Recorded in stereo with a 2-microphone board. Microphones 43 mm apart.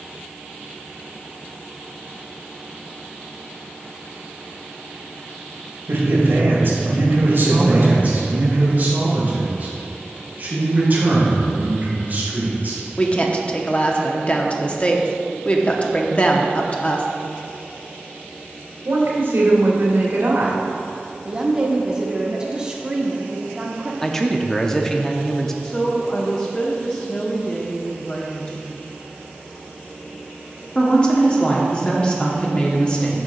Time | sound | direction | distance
5.9 | a man speaking | 60° right (ahead or behind) | 2.5 m
7.2 | a man speaking | 45° right (ahead or behind) | 2.5 m
13.0 | a woman speaking | 30° left (ahead or behind) | 0.7 m
18.9 | a woman speaking | 65° right (ahead or behind) | 1.9 m
21.2 | a woman speaking | 20° right (ahead or behind) | 0.8 m
24.0 | a man speaking | 10° left (ahead or behind) | 0.6 m
25.6 | a woman speaking | 30° left (ahead or behind) | 0.7 m
30.8 | a woman speaking | 25° left (ahead or behind) | 1.5 m